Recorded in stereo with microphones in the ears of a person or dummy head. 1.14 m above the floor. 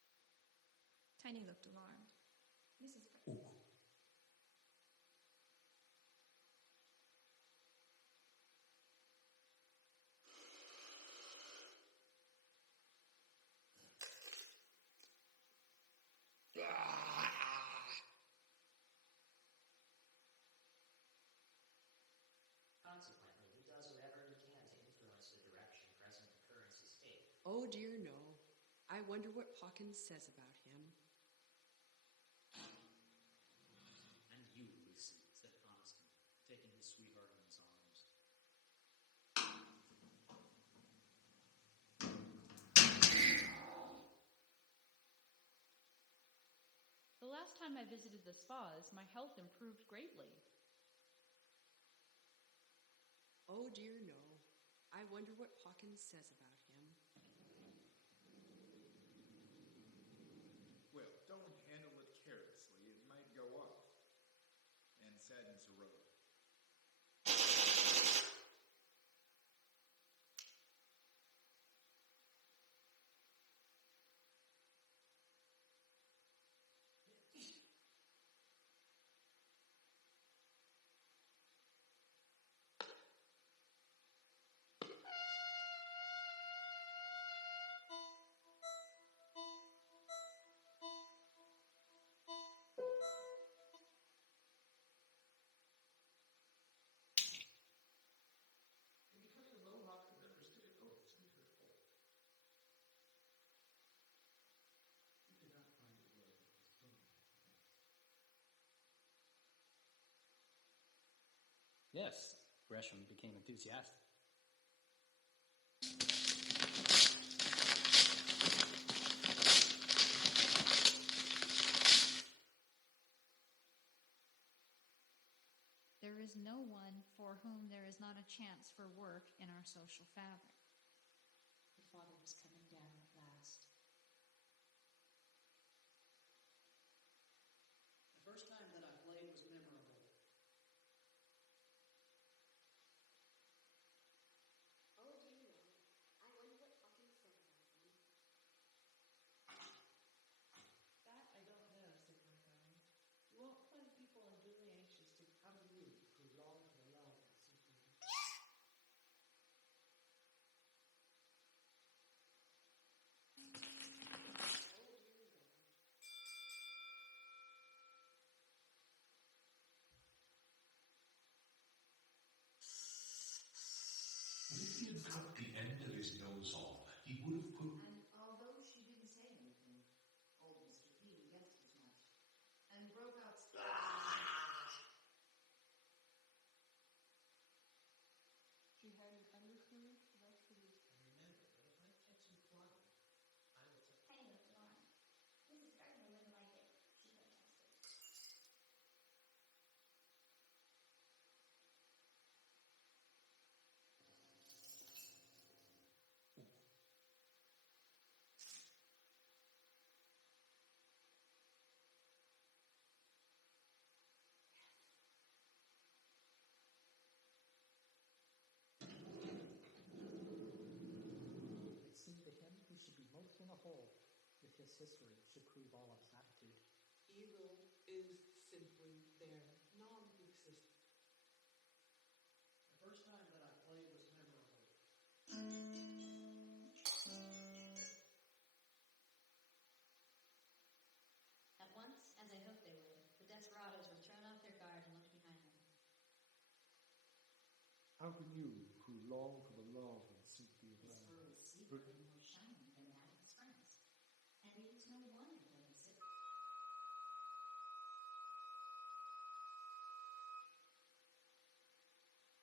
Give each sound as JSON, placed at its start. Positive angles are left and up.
{"t": 1.2, "sound": "a woman speaking", "side_deg": -50, "distance_m": 0.5}
{"t": 3.3, "sound": "breathing", "side_deg": 50, "distance_m": 1.1}
{"t": 10.2, "sound": "breathing", "side_deg": -70, "distance_m": 4.0}
{"t": 14.0, "sound": "chewing", "side_deg": -15, "distance_m": 1.4}
{"t": 16.6, "sound": "a scream", "side_deg": -45, "distance_m": 1.0}
{"t": 22.8, "sound": "a man speaking", "side_deg": -70, "distance_m": 4.5}
{"t": 27.4, "sound": "a woman speaking", "side_deg": -50, "distance_m": 0.8}
{"t": 32.5, "sound": "a rattle", "side_deg": -5, "distance_m": 3.0}
{"t": 34.3, "sound": "a man speaking", "side_deg": 65, "distance_m": 2.0}
{"t": 39.4, "sound": "a door slam", "side_deg": 80, "distance_m": 0.6}
{"t": 43.0, "sound": "a hiss", "side_deg": -30, "distance_m": 1.7}
{"t": 47.2, "sound": "a woman speaking", "side_deg": 0, "distance_m": 0.8}
{"t": 53.5, "sound": "a woman speaking", "side_deg": -55, "distance_m": 0.8}
{"t": 57.1, "sound": "a sliding door", "side_deg": -40, "distance_m": 1.4}
{"t": 60.9, "sound": "a man speaking", "side_deg": 65, "distance_m": 1.9}
{"t": 67.2, "sound": "a gunshot", "side_deg": -35, "distance_m": 1.1}
{"t": 70.4, "sound": "a finger snap", "side_deg": -70, "distance_m": 1.2}
{"t": 77.1, "sound": "a sneeze", "side_deg": -75, "distance_m": 4.5}
{"t": 82.8, "sound": "a clap", "side_deg": 25, "distance_m": 1.0}
{"t": 85.0, "sound": "a trumpet", "side_deg": 25, "distance_m": 1.1}
{"t": 87.9, "sound": "a ringtone", "side_deg": 35, "distance_m": 0.8}
{"t": 92.8, "sound": "a piano", "side_deg": 5, "distance_m": 0.8}
{"t": 97.2, "sound": "frying", "side_deg": 5, "distance_m": 0.6}
{"t": 99.1, "sound": "a woman speaking", "side_deg": -55, "distance_m": 8.0}
{"t": 105.2, "sound": "a man speaking", "side_deg": -60, "distance_m": 8.0}
{"t": 111.9, "sound": "a man speaking", "side_deg": 30, "distance_m": 0.7}
{"t": 115.8, "sound": "tearing paper", "side_deg": 5, "distance_m": 0.7}
{"t": 126.0, "sound": "a woman speaking", "side_deg": 50, "distance_m": 0.5}
{"t": 131.8, "sound": "a woman speaking", "side_deg": 25, "distance_m": 2.5}
{"t": 138.1, "sound": "a man speaking", "side_deg": 65, "distance_m": 3.0}
{"t": 145.0, "sound": "a woman speaking", "side_deg": 20, "distance_m": 3.0}
{"t": 149.5, "sound": "a cupboard door", "side_deg": -15, "distance_m": 6.5}
{"t": 151.1, "sound": "a woman speaking", "side_deg": -35, "distance_m": 3.5}
{"t": 155.4, "sound": "a man speaking", "side_deg": -15, "distance_m": 3.0}
{"t": 158.0, "sound": "a gasp", "side_deg": 65, "distance_m": 0.8}
{"t": 163.4, "sound": "tearing paper", "side_deg": 10, "distance_m": 1.2}
{"t": 164.7, "sound": "a woman speaking", "side_deg": -30, "distance_m": 4.5}
{"t": 166.0, "sound": "a bell", "side_deg": 40, "distance_m": 4.0}
{"t": 169.9, "sound": "a thud", "side_deg": 45, "distance_m": 1.3}
{"t": 172.6, "sound": "a camera shutter", "side_deg": 75, "distance_m": 1.2}
{"t": 174.5, "sound": "a man speaking", "side_deg": -35, "distance_m": 7.0}
{"t": 177.8, "sound": "a woman speaking", "side_deg": -60, "distance_m": 7.0}
{"t": 183.5, "sound": "a scream", "side_deg": 80, "distance_m": 4.5}
{"t": 188.8, "sound": "a woman speaking", "side_deg": 20, "distance_m": 1.9}
{"t": 190.9, "sound": "a man speaking", "side_deg": -50, "distance_m": 6.5}
{"t": 194.0, "sound": "a woman speaking", "side_deg": -10, "distance_m": 6.5}
{"t": 197.7, "sound": "a dropped coin", "side_deg": -65, "distance_m": 2.5}
{"t": 204.0, "sound": "keys jangling", "side_deg": -20, "distance_m": 2.0}
{"t": 206.4, "sound": "breathing", "side_deg": -50, "distance_m": 1.1}
{"t": 208.4, "sound": "tape being pulled", "side_deg": -85, "distance_m": 3.5}
{"t": 214.5, "sound": "whispering", "side_deg": -45, "distance_m": 4.5}
{"t": 218.8, "sound": "a sliding door", "side_deg": -80, "distance_m": 3.5}
{"t": 221.8, "sound": "a man speaking", "side_deg": 20, "distance_m": 1.2}
{"t": 227.1, "sound": "a woman speaking", "side_deg": 0, "distance_m": 3.0}
{"t": 232.7, "sound": "a man speaking", "side_deg": -30, "distance_m": 7.0}
{"t": 235.3, "sound": "a guitar", "side_deg": -30, "distance_m": 4.0}
{"t": 236.8, "sound": "breaking glass", "side_deg": -65, "distance_m": 2.5}
{"t": 241.6, "sound": "a woman speaking", "side_deg": -5, "distance_m": 3.5}
{"t": 248.0, "sound": "a man speaking", "side_deg": -35, "distance_m": 1.2}
{"t": 250.8, "sound": "a woman speaking", "side_deg": -30, "distance_m": 7.5}
{"t": 256.0, "sound": "a flute", "side_deg": -10, "distance_m": 1.2}